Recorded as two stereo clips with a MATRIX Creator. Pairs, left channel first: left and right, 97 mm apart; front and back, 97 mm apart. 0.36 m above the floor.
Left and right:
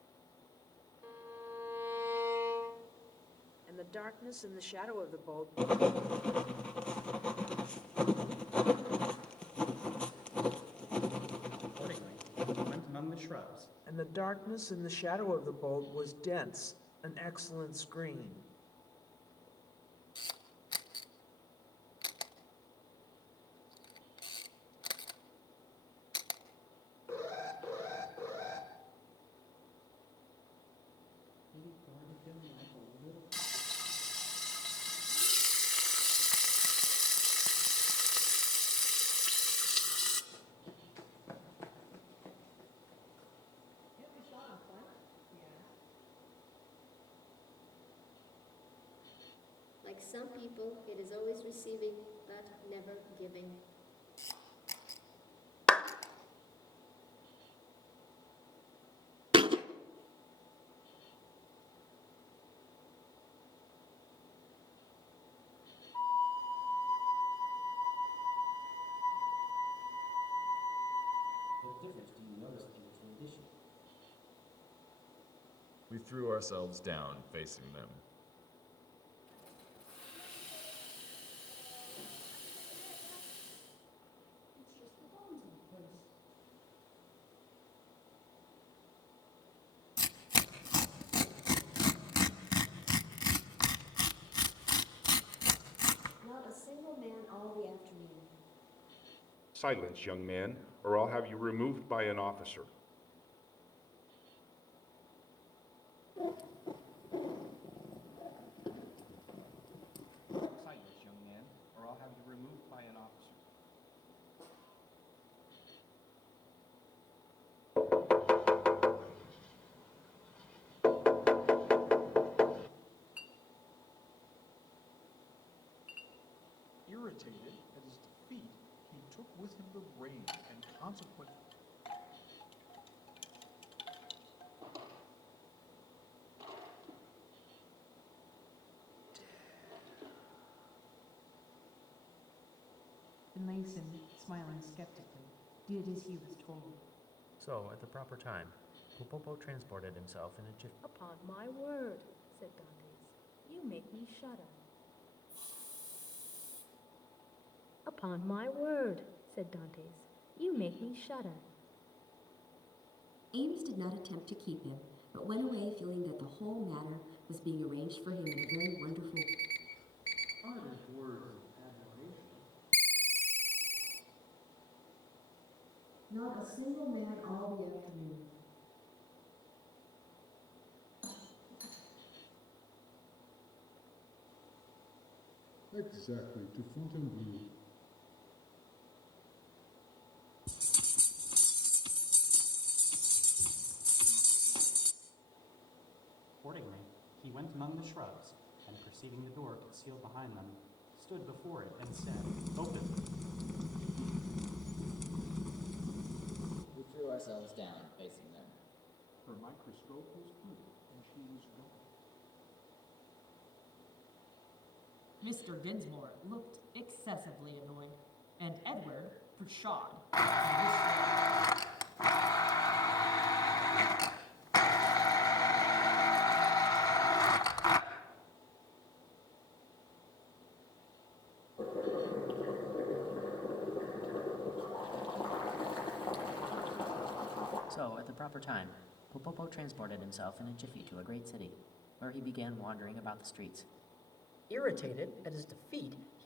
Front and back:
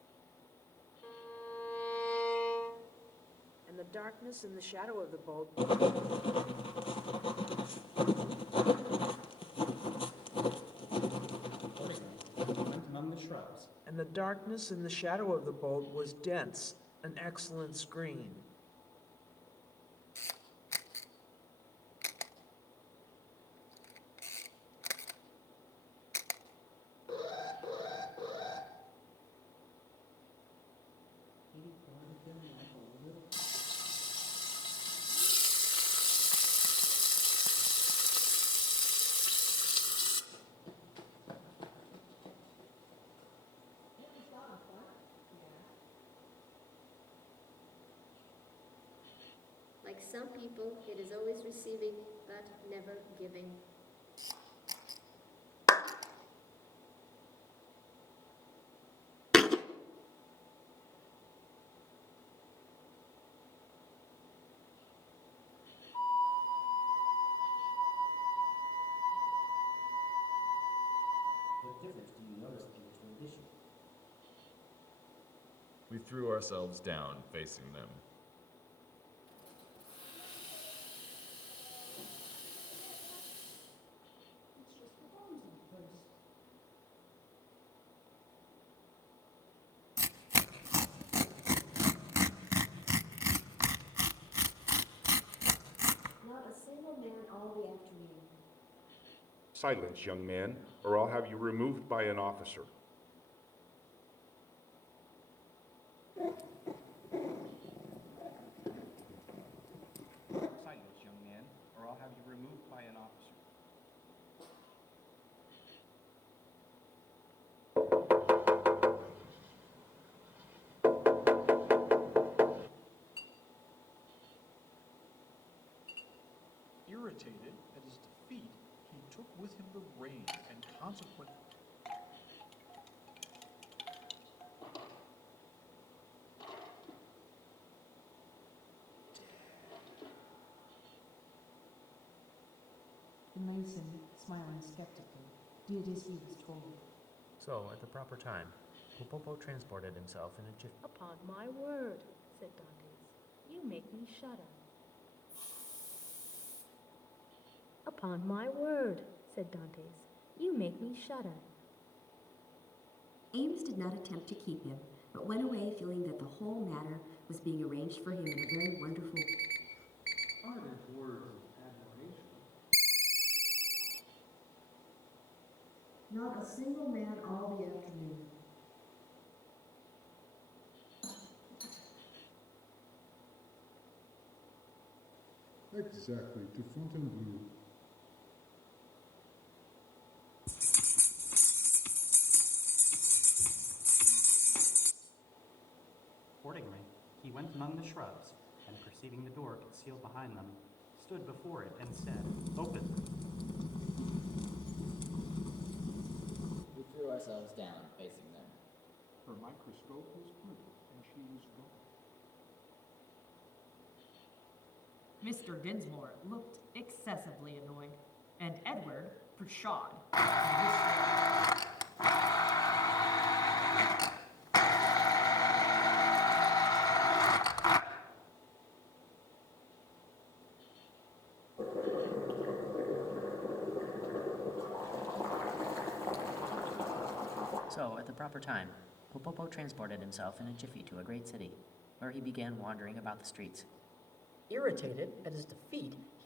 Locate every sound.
1.0 s a violin: 60° right, 1.5 m
3.7 s a woman speaking: 165° right, 0.9 m
5.6 s writing: 15° left, 1.9 m
11.8 s a man speaking: 10° left, 6 m
13.9 s a woman speaking: 80° left, 1.7 m
20.1 s a camera shutter: 60° left, 1.0 m
27.1 s an alarm: 30° left, 4 m
31.5 s a woman speaking: 10° left, 9 m
33.3 s frying: 5° left, 1.6 m
40.3 s running footsteps: 45° left, 4.5 m; by 43.9 s 15° left, 8 m
44.0 s a man speaking: 5° right, 8 m
49.8 s a woman speaking: 110° left, 5.5 m
54.2 s a camera shutter: 140° left, 3 m
55.7 s a clap: 20° left, 1.1 m
59.3 s a thud: 85° right, 0.9 m
65.9 s a flute: 30° left, 5 m
71.6 s a man speaking: 50° right, 9.5 m
75.9 s a man speaking: 125° right, 1.3 m
79.3 s a hiss: 10° left, 8.5 m
84.6 s a man speaking: 30° left, 10 m
90.0 s tearing paper: 125° left, 1.0 m
96.2 s a woman speaking: straight ahead, 9.5 m
99.5 s a man speaking: 145° left, 1.3 m
106.2 s a cat meowing: 55° left, 3 m
110.6 s a man speaking: 70° left, 2.5 m
114.4 s a snare drum: 25° left, 9.5 m
117.8 s knocking: 150° left, 0.7 m
123.2 s a clink: 15° right, 2.5 m
126.9 s a man speaking: 85° left, 2 m
130.3 s a chime: 85° left, 2 m
134.6 s a drawer: 35° right, 6 m
139.1 s whispering: 5° right, 5 m
143.3 s a woman speaking: 15° left, 3 m
147.4 s a man speaking: 135° right, 1.2 m
150.8 s a woman speaking: 120° left, 1.3 m
155.3 s a hiss: 45° right, 10 m
157.9 s a woman speaking: 35° left, 0.9 m
163.3 s a woman speaking: 65° right, 4 m
168.3 s an alarm clock: 115° left, 2.5 m
170.4 s a man speaking: 35° right, 5.5 m
172.7 s a ringtone: 145° left, 0.5 m
176.1 s a woman speaking: 60° right, 6 m
181.0 s a rattle: 20° right, 8.5 m
185.7 s a man speaking: 125° left, 6 m
190.5 s a bell: 65° right, 1.1 m
196.4 s a man speaking: 60° right, 2.0 m
201.8 s a crack: straight ahead, 2 m
206.8 s a man speaking: 75° left, 9.5 m
209.3 s a man speaking: 100° left, 2.5 m
215.2 s a woman speaking: 70° right, 3 m
220.1 s a blender: 45° left, 1.0 m
231.6 s boiling: 60° left, 8.5 m
237.7 s a man speaking: 95° left, 1.9 m
244.5 s a man speaking: 130° left, 2.0 m